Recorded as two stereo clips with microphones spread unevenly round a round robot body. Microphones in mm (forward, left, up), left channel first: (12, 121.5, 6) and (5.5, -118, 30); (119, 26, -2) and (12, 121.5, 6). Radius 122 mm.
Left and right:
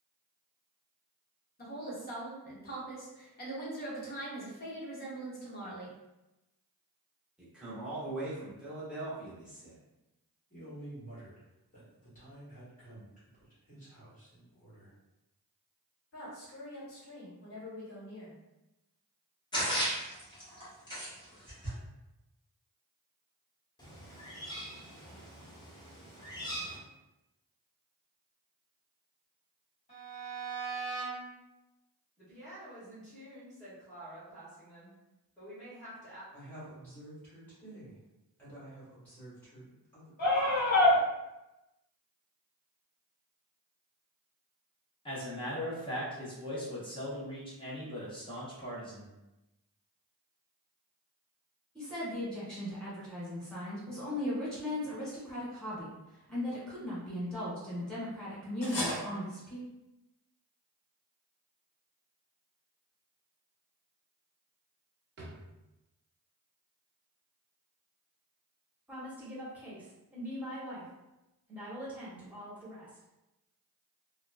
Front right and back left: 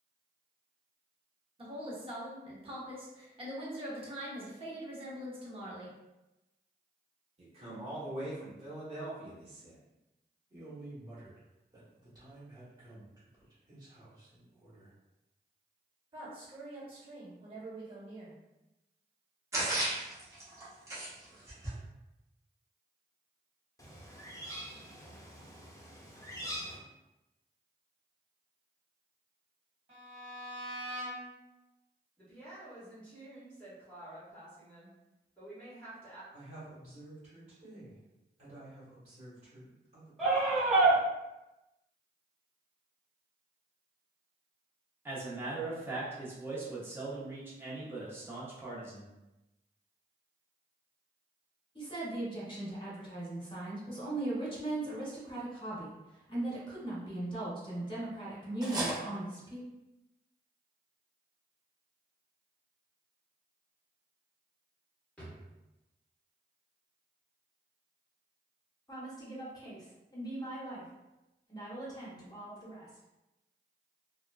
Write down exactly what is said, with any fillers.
The whole is solemn and pompous, and the Windsor of the time has a faded resemblance to Marley. He only muttered that the time had come to put his house in order. Trout scurry upstream whenever we go near. I have observed her today, and I have observed her the other. As a matter of fact, his voice would seldom reach any but a staunch partisan. He said the objection to advertising signs was only a rich man's aristocratic hobby, and that it could not be indulged in a democratic community of honest people. Promise to give up Case and be my wife, and I will attend to all of the rest.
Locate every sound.
1.6 s a woman speaking: 105° left, 0.9 m
7.4 s a man speaking: straight behind, 0.9 m
10.5 s a man speaking: 90° left, 1.5 m
16.1 s a woman speaking: 90° left, 1.4 m
19.5 s a splash: 90° left, 1.1 m
23.8 s a bird: 20° left, 0.6 m
29.9 s a violin: 135° left, 1.4 m
32.2 s a woman speaking: 20° left, 1.3 m
36.3 s a woman speaking: 165° left, 1.6 m
40.2 s a scream: 50° left, 1.1 m
45.0 s a man speaking: 75° left, 0.9 m
51.8 s a woman speaking: 5° left, 1.2 m
58.6 s cutlery clinking: 70° left, 0.8 m
65.2 s a drawer: 120° right, 0.7 m
68.9 s a woman speaking: 5° right, 0.9 m